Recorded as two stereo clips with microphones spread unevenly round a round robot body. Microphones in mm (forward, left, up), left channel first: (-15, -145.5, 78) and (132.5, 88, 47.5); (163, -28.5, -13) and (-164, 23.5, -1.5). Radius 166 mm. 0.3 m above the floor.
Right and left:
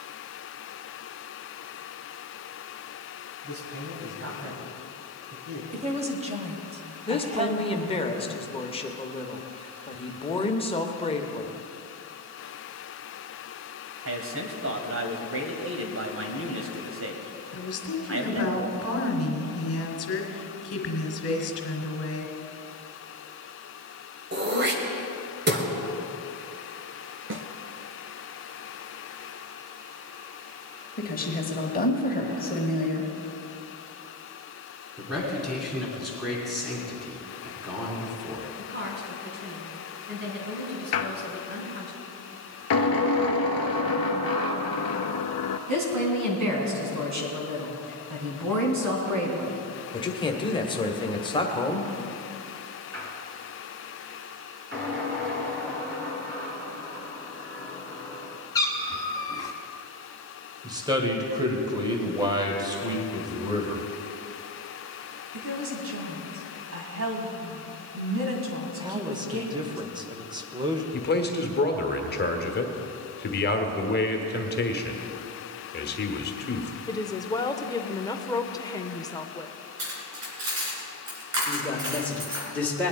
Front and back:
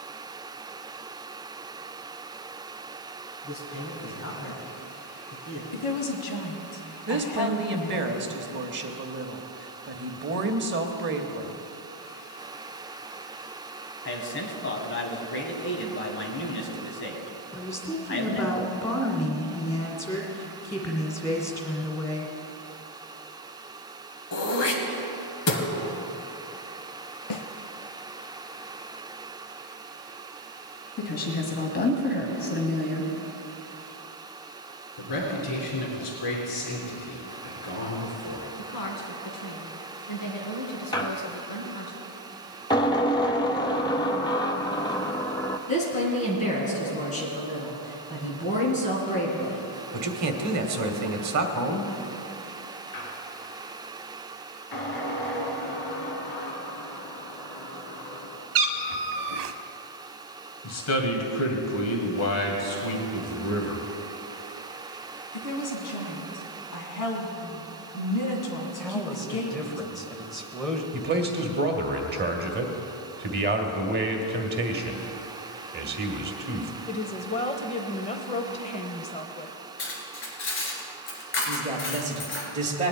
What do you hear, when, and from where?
3.4 s a man speaking: 35° left, 2.5 m
5.7 s a woman speaking: 5° right, 1.8 m
7.1 s a woman speaking: 175° left, 1.0 m
14.1 s a man speaking: 40° left, 1.9 m
17.5 s a woman speaking: 90° right, 2.5 m
24.3 s throat clearing: 25° left, 1.7 m
27.3 s a snare drum: 10° left, 1.2 m
31.0 s a woman speaking: 65° right, 1.9 m
35.0 s a man speaking: 20° right, 3 m
38.6 s a woman speaking: 10° left, 3.5 m
40.9 s a squeak: 85° right, 0.8 m
45.7 s a woman speaking: 60° left, 3.5 m
49.9 s a man speaking: 165° left, 1.3 m
52.9 s a squeak: 15° left, 3 m
58.5 s a cat meowing: 160° left, 0.7 m
60.6 s a man speaking: 5° right, 2 m
65.3 s a woman speaking: 30° left, 2.5 m
68.8 s a man speaking: 75° left, 1.2 m
70.9 s a man speaking: 150° right, 1.3 m
76.9 s a woman speaking: 45° right, 0.9 m
79.8 s cutlery clinking: 45° left, 3.5 m
81.5 s a man speaking: 145° left, 1.5 m